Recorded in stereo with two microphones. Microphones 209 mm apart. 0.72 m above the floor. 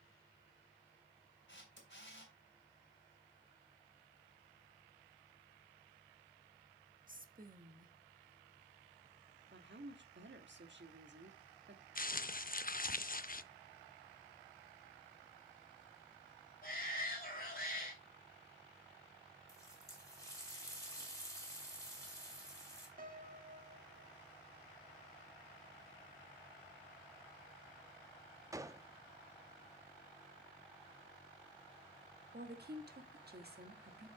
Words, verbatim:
Spoon. But how much better, Sushi reasoned. But while the king took Jason a big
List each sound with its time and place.
1.5 s a camera shutter: 60° left (ahead or behind), 3 m
7.1 s a woman speaking: 40° right (ahead or behind), 1.2 m
9.5 s a woman speaking: 60° right (ahead or behind), 1.4 m
11.9 s crumpling: 45° left (ahead or behind), 0.5 m
16.6 s a shout: 45° left (ahead or behind), 3 m
19.5 s a running tap: 15° left (ahead or behind), 2.5 m
23.0 s a piano: 40° right (ahead or behind), 1.3 m
28.5 s a gunshot: 15° right (ahead or behind), 0.5 m
32.3 s a woman speaking: 50° right (ahead or behind), 1.5 m